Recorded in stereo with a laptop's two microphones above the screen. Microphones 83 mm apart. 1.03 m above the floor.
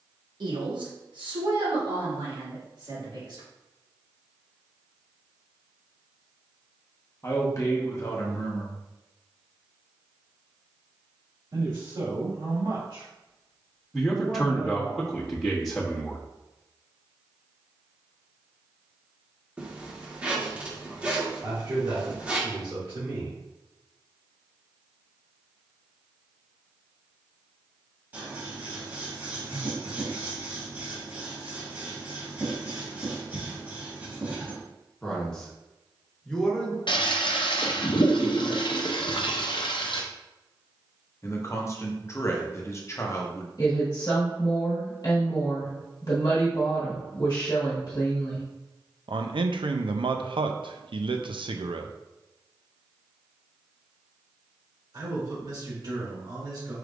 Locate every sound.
0.4 s a woman speaking: 60° right (ahead or behind), 1.0 m; by 3.4 s 70° right (ahead or behind), 3 m
7.2 s a man speaking: 35° left (ahead or behind), 1.0 m
11.5 s a man speaking: 55° right (ahead or behind), 2 m
13.9 s a man speaking: 15° left (ahead or behind), 1.2 m
19.6 s a zipper: 15° right (ahead or behind), 1.3 m
21.4 s a man speaking: 50° right (ahead or behind), 1.9 m
28.1 s scissors: 25° right (ahead or behind), 1.4 m
35.0 s a man speaking: 10° left (ahead or behind), 1.0 m
36.9 s a toilet flushing: 70° left (ahead or behind), 0.5 m
41.2 s a man speaking: 35° left (ahead or behind), 0.9 m
43.6 s a woman speaking: 50° left (ahead or behind), 1.2 m
49.1 s a man speaking: 80° right, 0.5 m
54.9 s a man speaking: 55° right (ahead or behind), 2.0 m